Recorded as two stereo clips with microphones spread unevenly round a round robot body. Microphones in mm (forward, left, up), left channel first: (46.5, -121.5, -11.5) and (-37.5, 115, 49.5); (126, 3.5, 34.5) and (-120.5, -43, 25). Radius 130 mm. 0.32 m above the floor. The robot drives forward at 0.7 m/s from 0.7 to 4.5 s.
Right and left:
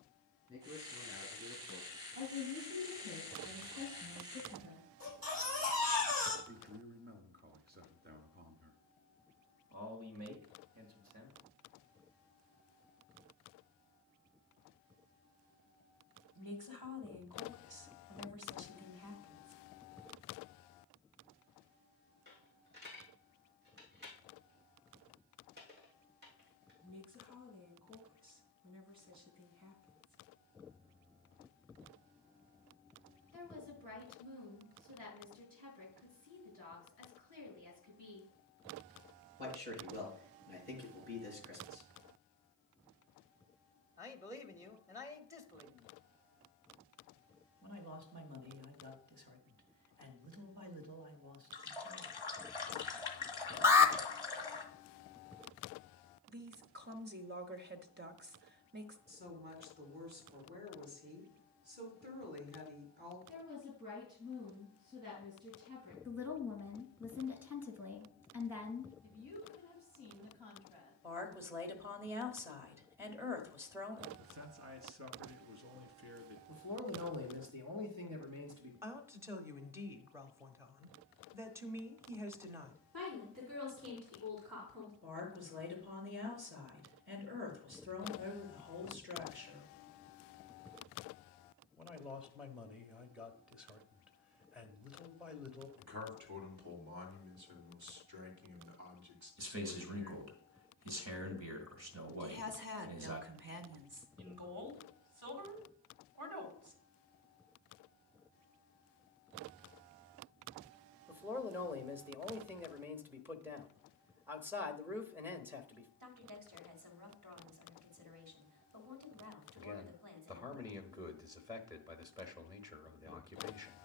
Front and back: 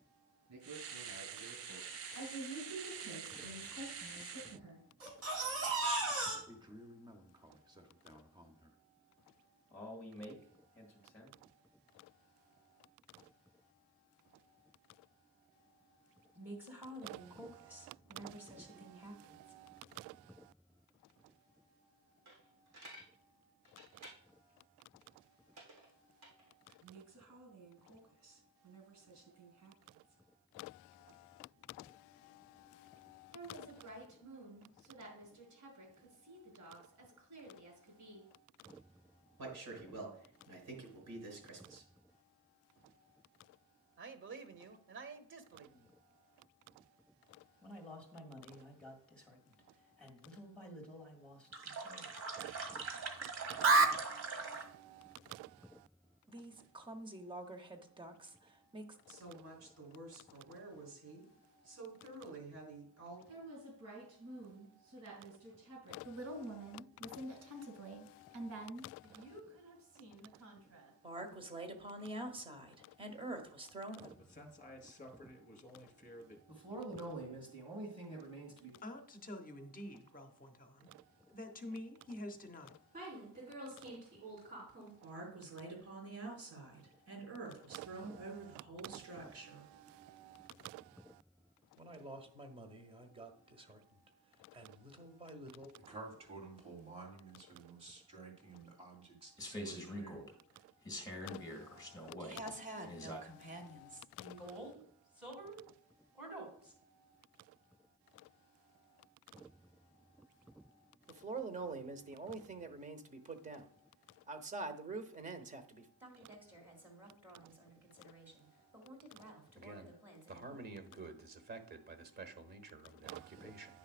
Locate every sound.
0.5 s a man speaking: 175° right, 4.5 m
2.1 s a woman speaking: 165° left, 2 m; by 4.9 s 170° left, 3.5 m
5.0 s a baby crying: 150° left, 4.5 m
6.5 s a man speaking: 145° left, 0.9 m
9.7 s a man speaking: 95° left, 2 m
16.4 s a woman speaking: 110° left, 2 m
22.2 s a dropped coin: 160° left, 3 m
26.8 s a woman speaking: 175° right, 4 m
33.3 s a woman speaking: 170° left, 5.5 m
39.4 s a man speaking: 165° left, 4 m
44.0 s a man speaking: 165° right, 1.2 m
47.6 s a man speaking: 95° left, 2 m
51.5 s a running tap: 170° right, 1.7 m
53.6 s an alarm: 160° right, 1.0 m
56.3 s a woman speaking: 145° left, 1.0 m
59.1 s a woman speaking: 165° left, 4.5 m
63.3 s a woman speaking: 170° right, 3.5 m
66.0 s a woman speaking: 160° right, 1.8 m
69.0 s a woman speaking: straight behind, 2.5 m
71.0 s a woman speaking: 150° right, 1.3 m
74.2 s a man speaking: 70° left, 1.7 m
76.5 s a man speaking: 120° left, 2 m
78.8 s a woman speaking: 15° left, 0.9 m
82.9 s a woman speaking: 135° left, 3 m
85.0 s a woman speaking: 155° left, 4.5 m
91.8 s a man speaking: 140° right, 1.1 m
95.8 s a man speaking: 125° left, 2.5 m
99.4 s a man speaking: 85° left, 2 m
102.2 s a woman speaking: 150° left, 1.4 m
104.2 s a woman speaking: 105° left, 2.5 m
111.1 s a man speaking: 150° right, 0.9 m
116.0 s a woman speaking: 110° left, 2.5 m
119.6 s a man speaking: 165° right, 1.1 m